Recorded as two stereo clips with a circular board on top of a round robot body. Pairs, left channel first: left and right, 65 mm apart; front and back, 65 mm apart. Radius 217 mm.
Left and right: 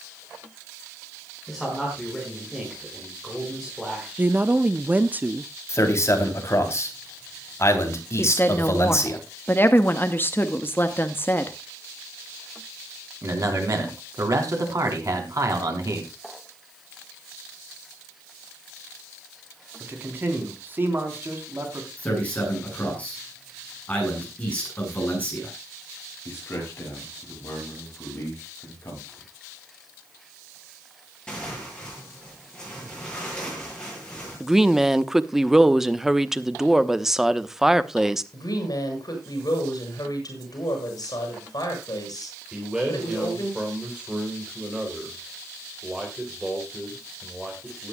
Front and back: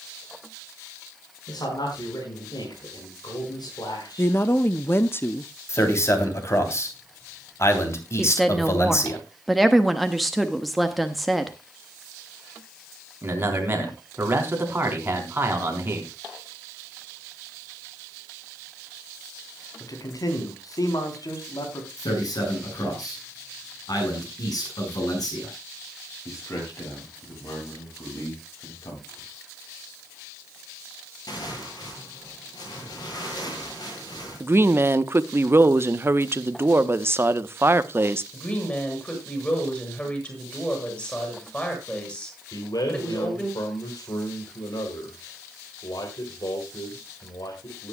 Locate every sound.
1.5 s a man speaking: 5° left, 5 m
4.2 s a woman speaking: 40° right, 1.0 m
5.7 s a man speaking: 45° left, 3.5 m
8.2 s a woman speaking: 90° left, 1.6 m
13.2 s a man speaking: 125° right, 4.5 m
19.8 s a man speaking: 30° right, 4 m
22.0 s a man speaking: 25° left, 8.5 m
26.2 s a man speaking: 35° left, 9.5 m
31.3 s tearing paper: 15° left, 9.5 m
34.4 s a woman speaking: 170° right, 1.3 m
38.3 s a woman speaking: 70° left, 7 m
42.5 s a man speaking: 15° right, 3.5 m